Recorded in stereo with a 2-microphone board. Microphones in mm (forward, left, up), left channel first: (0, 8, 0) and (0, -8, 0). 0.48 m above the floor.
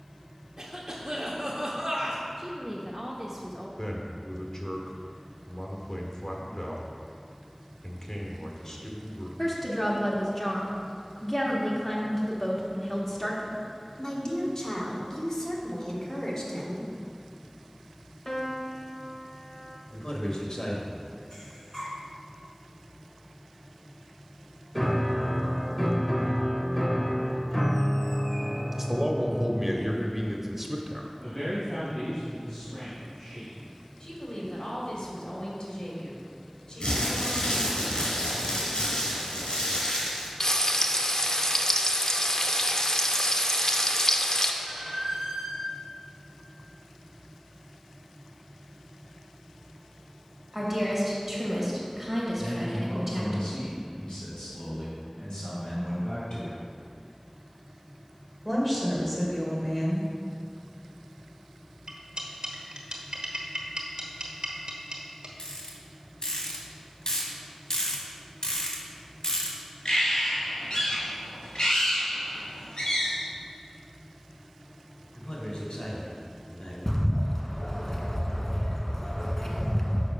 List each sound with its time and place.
0.6 s a cough: 30° right (ahead or behind), 0.9 m
2.4 s a woman speaking: 10° right (ahead or behind), 0.7 m
3.8 s a man speaking: 45° left (ahead or behind), 1.3 m
9.4 s a woman speaking: 20° left (ahead or behind), 1.2 m
14.0 s a woman speaking: 45° left (ahead or behind), 1.5 m
18.2 s a piano: 20° left (ahead or behind), 1.0 m
19.9 s a man speaking: 50° left (ahead or behind), 1.5 m
21.3 s breathing: 30° left (ahead or behind), 2.5 m
24.8 s a piano: 10° left (ahead or behind), 1.2 m
28.7 s a man speaking: 10° right (ahead or behind), 0.8 m
31.2 s a man speaking: 35° left (ahead or behind), 2.5 m
34.0 s a woman speaking: 60° left (ahead or behind), 2.5 m
36.8 s crumpling: 80° left, 2.5 m
40.4 s frying: 45° left (ahead or behind), 0.5 m
44.6 s a squeak: 55° right (ahead or behind), 1.4 m
50.5 s a woman speaking: 15° right (ahead or behind), 2.5 m
52.4 s a man speaking: 45° left (ahead or behind), 2.5 m
58.5 s a woman speaking: 5° left (ahead or behind), 2 m
61.9 s cutlery clinking: 60° right (ahead or behind), 1.1 m
65.4 s a rattle: 40° left (ahead or behind), 1.4 m
69.8 s a bird: 60° left (ahead or behind), 2.5 m
75.1 s a man speaking: 75° left (ahead or behind), 2.5 m
76.9 s a bird: 15° left (ahead or behind), 0.9 m